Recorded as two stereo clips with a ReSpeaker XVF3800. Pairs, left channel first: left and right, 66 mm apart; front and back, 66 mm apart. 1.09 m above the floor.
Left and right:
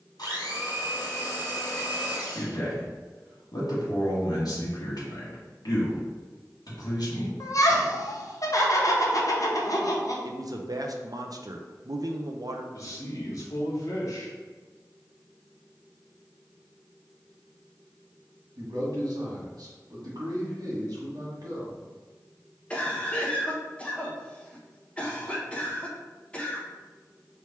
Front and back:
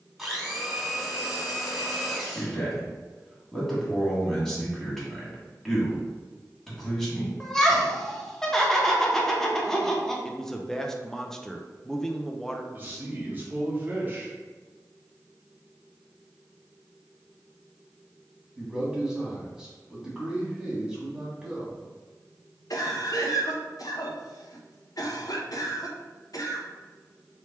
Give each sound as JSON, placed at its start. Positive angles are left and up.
{"t": 0.2, "sound": "a blender", "azimuth_deg": 90, "distance_m": 1.8}
{"t": 2.3, "sound": "a man speaking", "azimuth_deg": 85, "distance_m": 1.8}
{"t": 7.4, "sound": "laughter", "azimuth_deg": 80, "distance_m": 0.9}
{"t": 10.2, "sound": "a man speaking", "azimuth_deg": -85, "distance_m": 0.5}
{"t": 12.7, "sound": "a man speaking", "azimuth_deg": 120, "distance_m": 1.2}
{"t": 18.6, "sound": "a man speaking", "azimuth_deg": -105, "distance_m": 1.8}
{"t": 22.7, "sound": "a cough", "azimuth_deg": 20, "distance_m": 0.8}